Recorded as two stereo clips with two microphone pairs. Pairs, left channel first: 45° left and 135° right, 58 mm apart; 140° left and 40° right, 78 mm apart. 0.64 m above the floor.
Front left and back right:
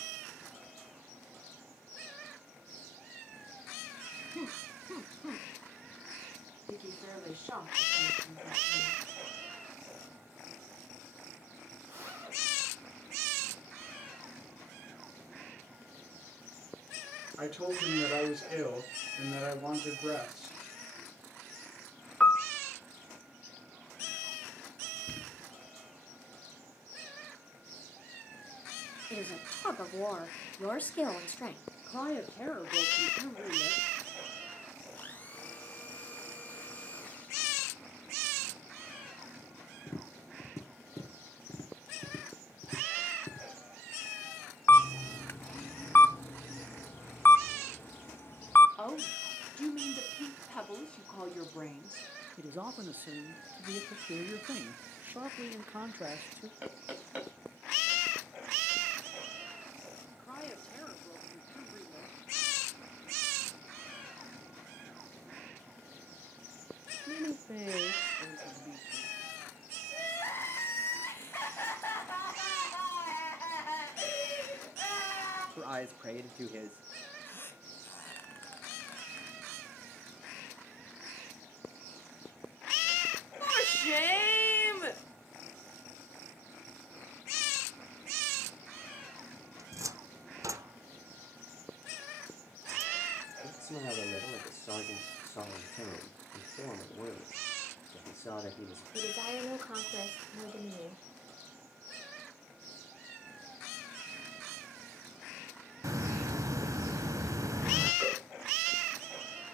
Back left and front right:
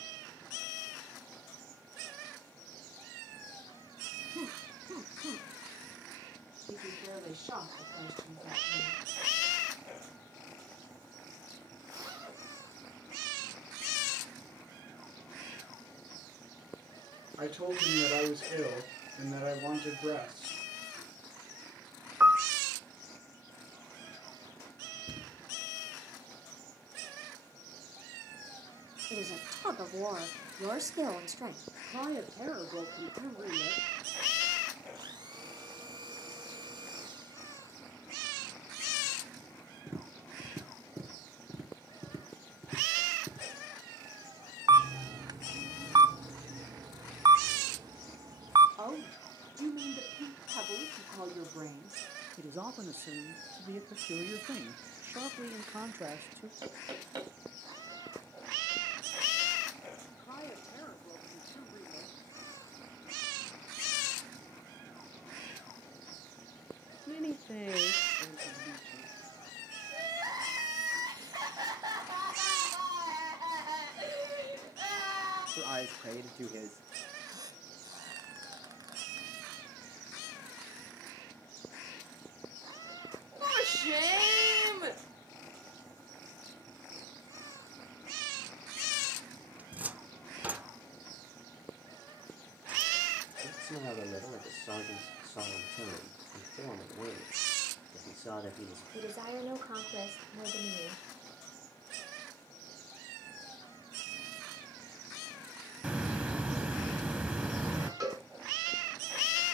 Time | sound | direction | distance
4.3 | laughter | 45° right | 1.1 m
6.7 | a woman speaking | 70° right | 5 m
11.8 | a zipper | 80° right | 6.5 m
17.4 | a man speaking | 50° right | 7.5 m
22.2 | a piano | straight ahead | 0.5 m
25.1 | a thud | 20° right | 1.4 m
29.1 | a woman speaking | 10° right | 1.3 m
31.9 | a woman speaking | 10° right | 1.2 m
35.0 | a blender | 20° right | 2 m
39.9 | tapping | 15° left | 4 m
44.7 | a camera shutter | straight ahead | 0.5 m
48.8 | a woman speaking | 20° right | 1.4 m
52.4 | a man speaking | 90° right | 0.7 m
56.6 | knocking | 70° right | 4 m
60.2 | a woman speaking | 110° left | 1.7 m
67.1 | a woman speaking | 160° right | 0.7 m
69.9 | crying | 5° right | 2.5 m
75.6 | a man speaking | 75° right | 0.7 m
77.2 | a squeak | 5° right | 1.4 m
83.4 | a shout | 5° right | 1.5 m
89.6 | a cupboard door | 115° right | 0.6 m
93.4 | a man speaking | 60° left | 1.8 m
98.9 | a woman speaking | 70° right | 2 m
105.8 | a hiss | 115° right | 1.6 m
108.0 | a cowbell | 80° right | 3 m